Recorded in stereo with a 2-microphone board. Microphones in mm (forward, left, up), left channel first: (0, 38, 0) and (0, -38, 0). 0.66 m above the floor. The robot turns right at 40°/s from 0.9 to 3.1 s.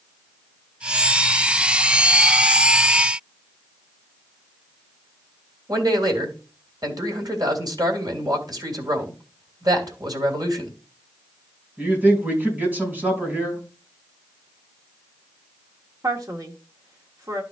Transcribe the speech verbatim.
One day later, and three hundred thousand starving men walked the streets of Rome. That was a revolution. Do you think we could get some supper here? Partially. For a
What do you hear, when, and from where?
5.7 s a man speaking: 65° right (ahead or behind), 2.5 m
11.8 s a man speaking: 20° right (ahead or behind), 4.5 m
16.0 s a woman speaking: 55° right (ahead or behind), 1.4 m